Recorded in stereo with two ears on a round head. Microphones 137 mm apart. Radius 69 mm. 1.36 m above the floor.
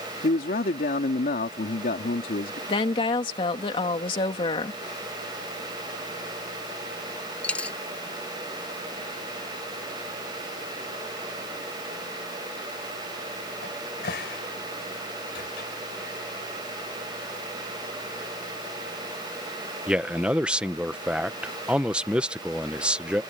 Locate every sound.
0.2 s a man speaking: 65° left (ahead or behind)
2.7 s a woman speaking: 35° left (ahead or behind)
7.4 s a dropped coin: 10° left (ahead or behind)
13.6 s a cupboard door: 80° left
19.9 s a man speaking: 5° right (ahead or behind)